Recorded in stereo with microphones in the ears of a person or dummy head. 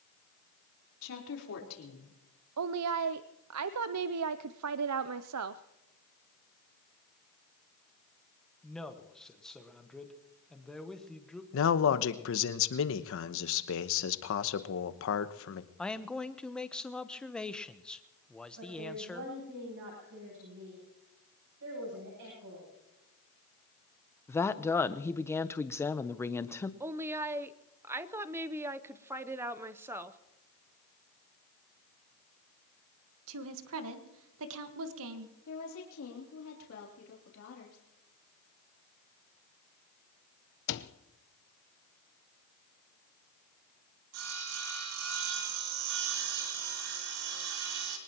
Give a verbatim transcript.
Chapter fourteen. Only I... I thought maybe I could fight it out myself. No, said Sir Andred, and therewith he drew... Now logic presents many kinds of space as possible apart from it. I am going to make some observations, was but the answer. There's one thing not clear to me. There was an echo. That done, he began to examine the ring and temp... Only I... I thought maybe I could fight it out myself. To his credit, the Count was game. There was a king who had twelve beautiful daughters.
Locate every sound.
1.0 s a woman speaking: 75° left (ahead or behind), 4 m
2.6 s a woman speaking: 85° right, 0.6 m
8.6 s a man speaking: 10° left (ahead or behind), 1.4 m
11.5 s a man speaking: 70° left (ahead or behind), 1.1 m
15.8 s a man speaking: 10° left (ahead or behind), 0.8 m
18.6 s a woman speaking: 50° right (ahead or behind), 10 m
24.3 s a woman speaking: 20° left (ahead or behind), 0.7 m
26.8 s a woman speaking: 20° right (ahead or behind), 0.7 m
33.3 s a woman speaking: 80° right, 1.4 m
35.5 s a woman speaking: 75° left (ahead or behind), 3 m
40.7 s a cupboard door: 60° left (ahead or behind), 0.9 m
44.1 s sawing: 65° right (ahead or behind), 2.5 m